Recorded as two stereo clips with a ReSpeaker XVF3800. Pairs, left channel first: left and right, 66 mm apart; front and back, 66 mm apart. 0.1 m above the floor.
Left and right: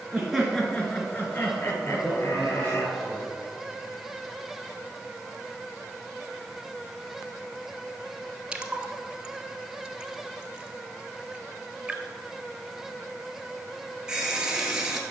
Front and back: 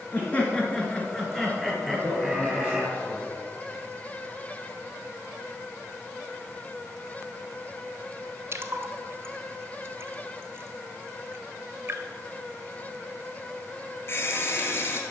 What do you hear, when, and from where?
0.1 s laughter: 20° right, 1.7 m; by 2.8 s 100° left, 3 m
1.8 s a man speaking: 20° left, 2.5 m
8.5 s a splash: 160° right, 0.7 m
14.1 s a running tap: 20° right, 1.2 m